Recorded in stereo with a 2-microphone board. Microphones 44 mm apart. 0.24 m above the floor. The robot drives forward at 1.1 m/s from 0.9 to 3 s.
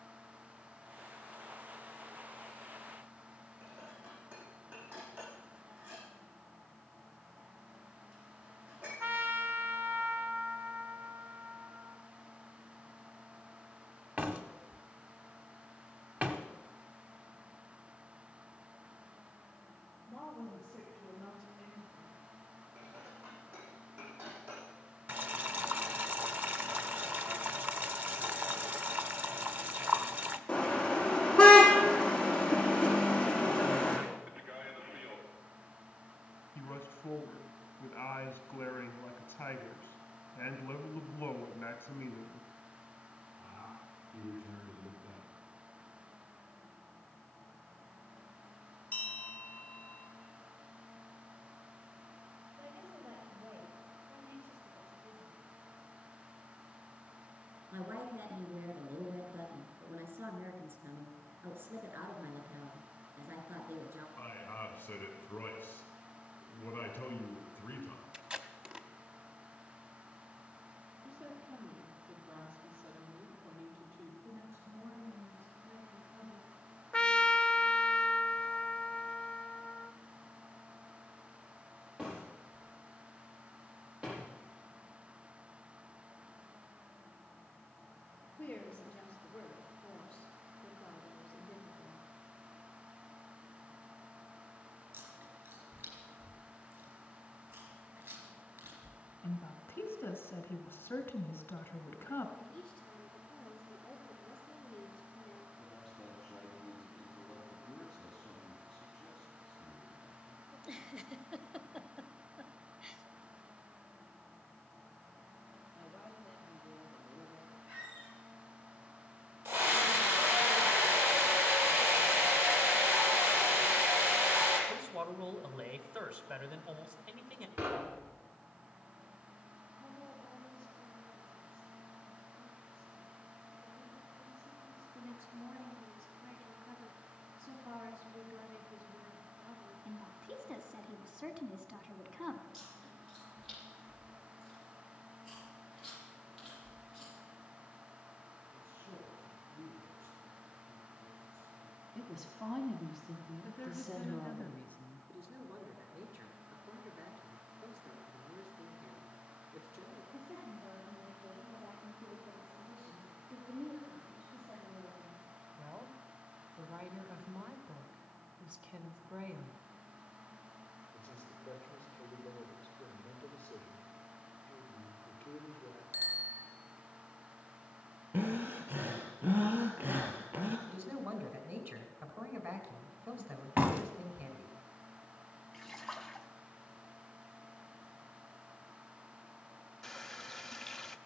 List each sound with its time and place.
3.6 s dishes clattering: 50° right (ahead or behind), 7.5 m
9.0 s a trumpet: 50° right (ahead or behind), 1.0 m
14.2 s a door slam: 40° right (ahead or behind), 1.3 m
20.1 s a woman speaking: 25° right (ahead or behind), 9.5 m
22.8 s dishes clattering: 55° right (ahead or behind), 9 m
25.1 s boiling: 45° right (ahead or behind), 0.9 m
30.5 s a car horn: 15° left (ahead or behind), 5.5 m
34.3 s a man speaking: 35° right (ahead or behind), 3.5 m
36.5 s a man speaking: 55° left (ahead or behind), 1.9 m
43.4 s a man speaking: 65° right (ahead or behind), 5 m
48.9 s a bell: 25° left (ahead or behind), 5 m
52.6 s a woman speaking: 80° right, 6 m
57.7 s a woman speaking: 65° right (ahead or behind), 4.5 m
64.2 s a man speaking: 40° left (ahead or behind), 2.5 m
68.1 s tape being pulled: 25° right (ahead or behind), 1.0 m
71.0 s a woman speaking: 55° right (ahead or behind), 7 m
74.2 s a woman speaking: 70° right (ahead or behind), 3.5 m
76.9 s a trumpet: 20° left (ahead or behind), 0.6 m
82.0 s a door slam: 25° right (ahead or behind), 6 m
88.3 s a woman speaking: 20° left (ahead or behind), 4.5 m
94.9 s chewing: 70° right (ahead or behind), 4.5 m
99.2 s a woman speaking: 55° left (ahead or behind), 2 m
102.4 s a woman speaking: 10° left (ahead or behind), 5 m
105.6 s a man speaking: centre (ahead or behind), 2.5 m
110.5 s a giggle: 20° right (ahead or behind), 0.6 m
115.8 s a woman speaking: 5° right (ahead or behind), 4 m
117.7 s a squeak: 50° right (ahead or behind), 8 m
119.5 s a scream: 80° right, 6.5 m
124.7 s a man speaking: 35° right (ahead or behind), 1.3 m
127.6 s knocking: 55° right (ahead or behind), 2.5 m
129.8 s a woman speaking: 25° right (ahead or behind), 9.5 m
134.9 s a woman speaking: 55° right (ahead or behind), 3.5 m
139.8 s a woman speaking: 25° right (ahead or behind), 1.8 m
142.5 s chewing: 15° right (ahead or behind), 8 m
148.5 s a man speaking: 75° right (ahead or behind), 8.5 m
151.9 s a woman speaking: 10° right (ahead or behind), 1.7 m
153.4 s a woman speaking: 35° left (ahead or behind), 1.8 m
155.1 s a man speaking: 60° right (ahead or behind), 3 m
160.1 s a woman speaking: 50° right (ahead or behind), 5.5 m
165.6 s a woman speaking: 35° right (ahead or behind), 1.3 m
170.9 s a man speaking: 25° left (ahead or behind), 4 m
175.9 s a bicycle bell: 65° right (ahead or behind), 2 m
178.1 s breathing: 55° right (ahead or behind), 2.5 m
180.7 s a man speaking: 55° right (ahead or behind), 2.5 m
183.6 s a door slam: 50° right (ahead or behind), 1.4 m
185.5 s a splash: 5° left (ahead or behind), 0.8 m
189.8 s a running tap: 5° left (ahead or behind), 0.7 m